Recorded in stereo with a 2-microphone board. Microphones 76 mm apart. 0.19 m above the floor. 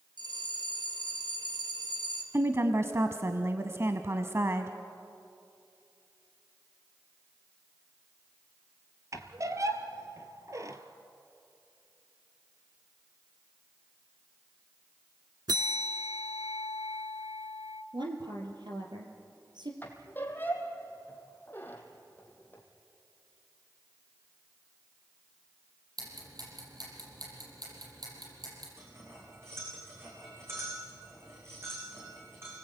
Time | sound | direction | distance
0.2 | a bell | 70° right (ahead or behind) | 3 m
2.3 | a woman speaking | 35° right (ahead or behind) | 1.1 m
9.1 | a squeak | 45° right (ahead or behind) | 1.7 m
15.5 | a bell | 60° right (ahead or behind) | 0.7 m
17.9 | a woman speaking | 75° right (ahead or behind) | 4 m
19.8 | a squeak | 25° left (ahead or behind) | 3 m
26.0 | ticking | 55° right (ahead or behind) | 6.5 m
28.8 | cutlery clinking | 35° right (ahead or behind) | 7.5 m